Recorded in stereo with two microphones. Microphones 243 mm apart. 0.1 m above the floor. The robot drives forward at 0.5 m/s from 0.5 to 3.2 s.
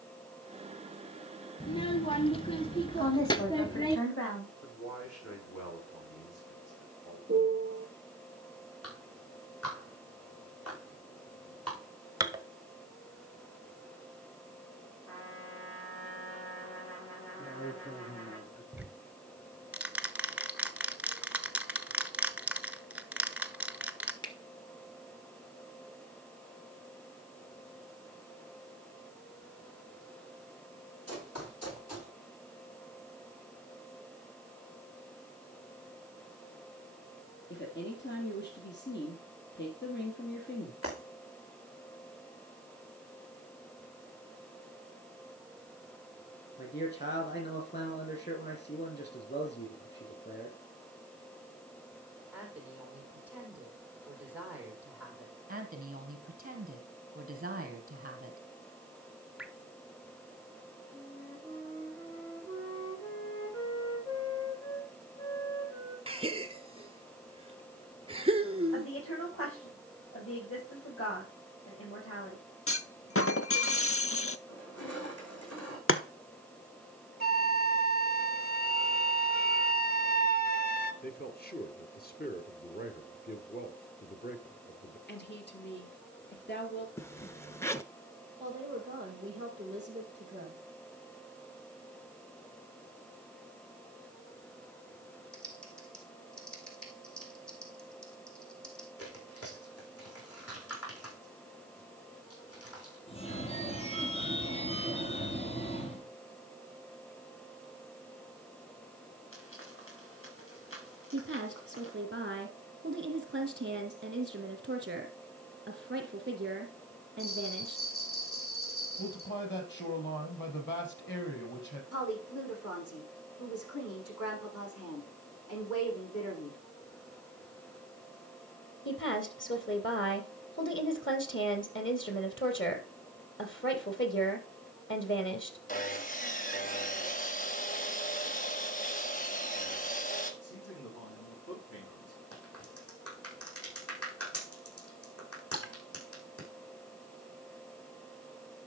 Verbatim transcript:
Call this voice over. Turn around. But why should I dwell upon the incidents that followed? If at any time you wish to be seen, take the ring from your finger. My dear child, I know a flannel undershirt when I see one just as well as you do, she declared. Anthony only pretended, or desired to have it. Anthony only pretended, or desired to have it. Of the eternal question of the existence of God and immortality. They felt sure that the spirit of the writer gives wealth to the breaker of the... And he to me, if thou wilt... While they were gone, we helped Elizabeth to dress. He passed swiftly by, holding in his clenched hand an instrument of torture, a frightful figure, and vanished. Multiply that shoreline by the vast area which had... Polly flew to Phronsie, who was clinging to Grandpapa's hand, and wailing bitterly. He passed swiftly by, holding in his clenched hand an instrument of torture, a frightful figure, and vanished.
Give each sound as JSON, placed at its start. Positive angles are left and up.
{"t": 1.6, "sound": "a child speaking", "side_deg": 20, "distance_m": 0.8}
{"t": 3.0, "sound": "a woman speaking", "side_deg": 60, "distance_m": 5.5}
{"t": 4.6, "sound": "a man speaking", "side_deg": 80, "distance_m": 6.5}
{"t": 7.3, "sound": "a piano", "side_deg": -45, "distance_m": 3.5}
{"t": 8.8, "sound": "a clap", "side_deg": 80, "distance_m": 6.0}
{"t": 12.2, "sound": "dishes clattering", "side_deg": -15, "distance_m": 0.9}
{"t": 15.1, "sound": "a trumpet", "side_deg": 75, "distance_m": 8.0}
{"t": 17.4, "sound": "a man speaking", "side_deg": 30, "distance_m": 2.5}
{"t": 18.7, "sound": "ticking", "side_deg": -5, "distance_m": 0.9}
{"t": 24.2, "sound": "a finger snap", "side_deg": 20, "distance_m": 1.7}
{"t": 31.1, "sound": "running footsteps", "side_deg": 80, "distance_m": 8.0}
{"t": 37.5, "sound": "a woman speaking", "side_deg": 45, "distance_m": 2.5}
{"t": 40.8, "sound": "breaking glass", "side_deg": 65, "distance_m": 5.5}
{"t": 46.6, "sound": "a man speaking", "side_deg": 45, "distance_m": 4.5}
{"t": 52.3, "sound": "a woman speaking", "side_deg": -5, "distance_m": 4.5}
{"t": 55.5, "sound": "a woman speaking", "side_deg": -35, "distance_m": 3.0}
{"t": 59.4, "sound": "dripping", "side_deg": 0, "distance_m": 0.7}
{"t": 60.9, "sound": "a flute", "side_deg": 20, "distance_m": 3.5}
{"t": 66.1, "sound": "a gasp", "side_deg": -25, "distance_m": 0.9}
{"t": 68.7, "sound": "a woman speaking", "side_deg": 65, "distance_m": 6.5}
{"t": 72.7, "sound": "a clunk", "side_deg": 65, "distance_m": 0.5}
{"t": 74.5, "sound": "crushing", "side_deg": 75, "distance_m": 5.5}
{"t": 75.9, "sound": "chopping", "side_deg": 60, "distance_m": 1.0}
{"t": 77.2, "sound": "a flute", "side_deg": 40, "distance_m": 0.8}
{"t": 81.0, "sound": "a man speaking", "side_deg": 40, "distance_m": 1.6}
{"t": 85.1, "sound": "a woman speaking", "side_deg": 45, "distance_m": 2.5}
{"t": 87.0, "sound": "a zipper", "side_deg": 10, "distance_m": 0.6}
{"t": 88.4, "sound": "a woman speaking", "side_deg": -20, "distance_m": 3.5}
{"t": 95.3, "sound": "typing on a keyboard", "side_deg": 5, "distance_m": 3.0}
{"t": 99.0, "sound": "tearing paper", "side_deg": 75, "distance_m": 6.0}
{"t": 103.1, "sound": "a phone ringing", "side_deg": 25, "distance_m": 2.0}
{"t": 109.3, "sound": "frying", "side_deg": 60, "distance_m": 6.5}
{"t": 111.1, "sound": "a woman speaking", "side_deg": -45, "distance_m": 2.5}
{"t": 117.2, "sound": "a bell", "side_deg": 40, "distance_m": 3.5}
{"t": 119.0, "sound": "a man speaking", "side_deg": 50, "distance_m": 3.0}
{"t": 121.9, "sound": "a woman speaking", "side_deg": 75, "distance_m": 6.0}
{"t": 128.8, "sound": "a woman speaking", "side_deg": 55, "distance_m": 2.5}
{"t": 135.7, "sound": "sawing", "side_deg": 35, "distance_m": 1.3}
{"t": 140.4, "sound": "a man speaking", "side_deg": 80, "distance_m": 6.5}
{"t": 142.3, "sound": "a crack", "side_deg": 70, "distance_m": 6.0}
{"t": 145.5, "sound": "a splash", "side_deg": 75, "distance_m": 1.3}